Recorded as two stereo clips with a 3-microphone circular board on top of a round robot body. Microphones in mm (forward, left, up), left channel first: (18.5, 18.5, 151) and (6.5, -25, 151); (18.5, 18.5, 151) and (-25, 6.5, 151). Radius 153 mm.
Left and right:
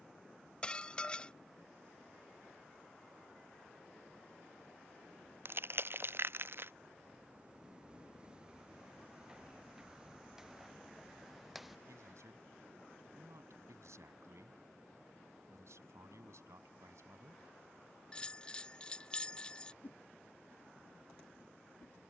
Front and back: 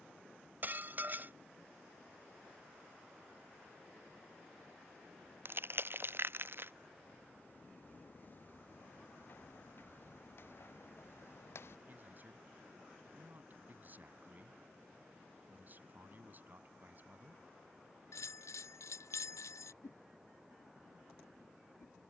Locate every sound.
0.6 s dishes clattering: 145° left
5.5 s crushing: 135° right
7.0 s footsteps: 40° right; by 11.8 s 20° right
11.9 s a man speaking: 115° right
18.1 s a bell: 5° left
19.8 s a whoosh: 30° left